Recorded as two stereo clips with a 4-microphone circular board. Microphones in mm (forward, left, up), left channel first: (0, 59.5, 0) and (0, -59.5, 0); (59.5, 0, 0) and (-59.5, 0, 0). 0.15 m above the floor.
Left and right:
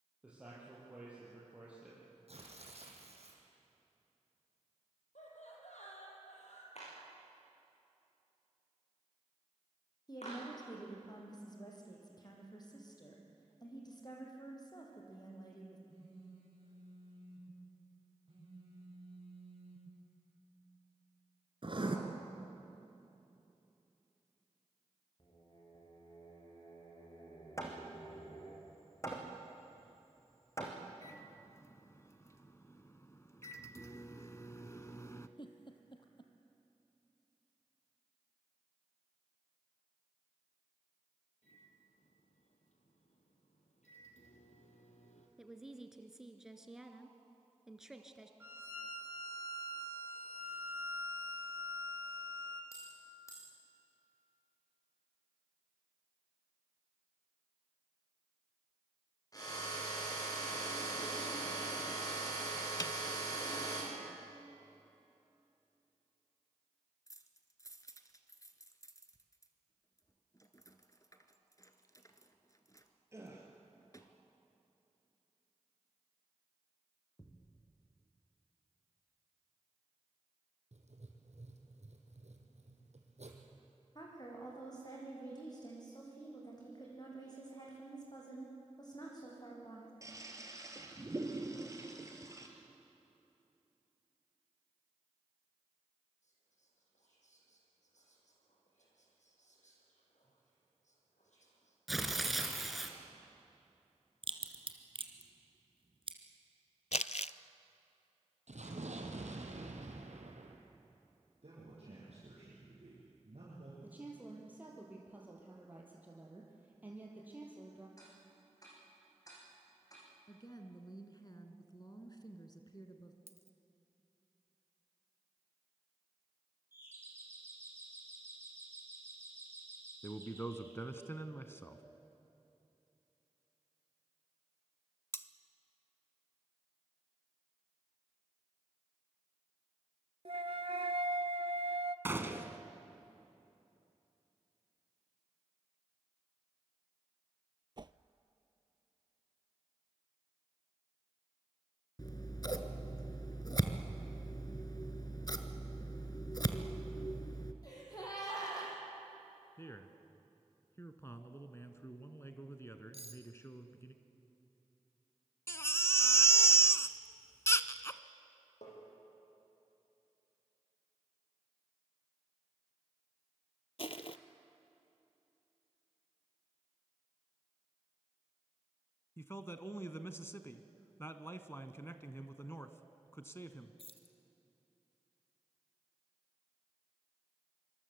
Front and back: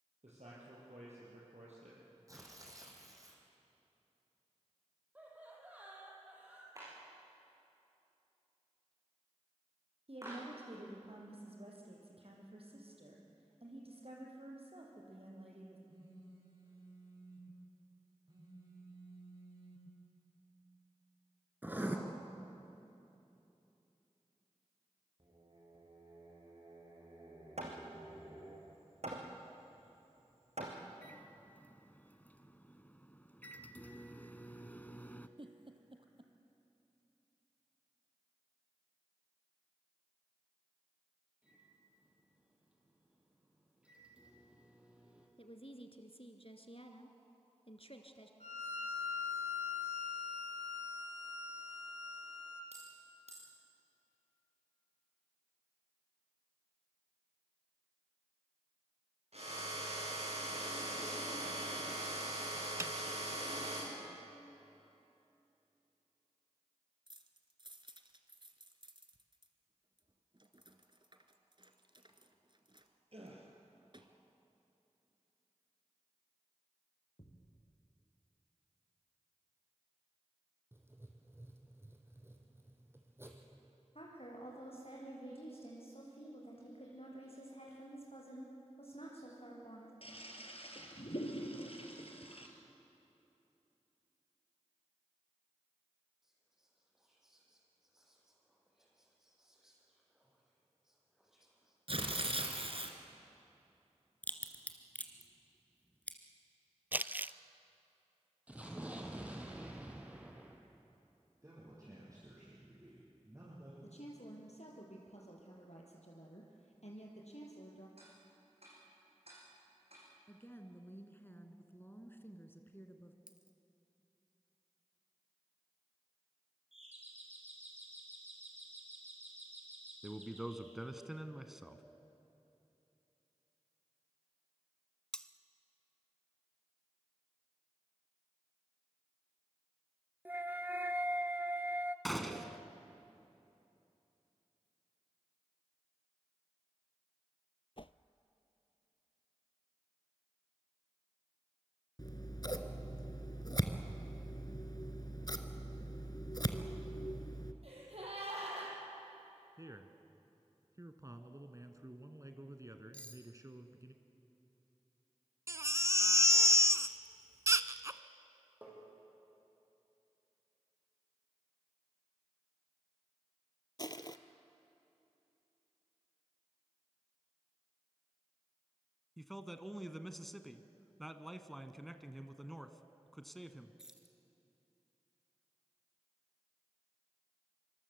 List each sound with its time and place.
0.2 s a man speaking: 170° right, 5.5 m
2.3 s tearing paper: 120° right, 3.5 m
5.2 s laughter: 105° left, 6 m
6.8 s a clap: 115° left, 9.5 m
10.1 s a woman speaking: 145° left, 5.5 m
15.9 s a phone buzzing: 135° right, 9.5 m
21.6 s writing: 110° right, 2.5 m
25.2 s singing: 135° left, 7.5 m
27.6 s hammering: 155° left, 4 m
31.0 s a microwave: 60° left, 0.9 m
35.4 s a giggle: 135° left, 2.0 m
41.4 s a microwave: 100° left, 3 m
45.4 s a woman speaking: 5° right, 1.8 m
48.4 s a violin: 20° right, 3 m
52.7 s a bell: 155° left, 7 m
59.3 s a drill: 150° left, 10 m
62.8 s a snare drum: 130° left, 0.5 m
67.1 s keys jangling: 145° left, 1.5 m
73.1 s a gasp: 155° right, 4 m
77.2 s a thud: 35° left, 4 m
80.7 s writing: 110° right, 3 m
84.0 s a woman speaking: 35° left, 8 m
90.0 s a toilet flushing: 30° right, 3 m
96.2 s whispering: 95° left, 7.5 m
101.9 s tearing paper: straight behind, 2 m
104.2 s a crack: 75° right, 2 m
106.9 s crumpling: 105° left, 0.6 m
108.5 s an explosion: 100° right, 3 m
111.4 s a man speaking: 120° right, 7 m
113.8 s a woman speaking: 15° right, 3.5 m
118.0 s ticking: 150° left, 7 m
120.3 s a woman speaking: 60° left, 1.9 m
123.3 s a dropped coin: 100° right, 1.4 m
126.7 s a doorbell: 160° right, 5.5 m
130.0 s a man speaking: 100° left, 1.2 m
135.1 s cutlery clinking: 70° left, 0.7 m
140.2 s a flute: 110° right, 0.7 m
142.1 s a gunshot: 90° right, 1.4 m
147.8 s a whoosh: 40° right, 0.5 m
152.0 s scissors: 45° left, 1.2 m
157.6 s a gasp: 150° left, 5 m
159.6 s a man speaking: 140° left, 1.6 m
162.9 s cutlery clinking: 80° right, 1.6 m
165.5 s a baby crying: 140° left, 0.7 m
168.6 s tapping: 105° left, 7.5 m
173.8 s crushing: 55° left, 0.9 m
179.2 s a man speaking: 85° left, 1.0 m
183.8 s keys jangling: 95° left, 1.6 m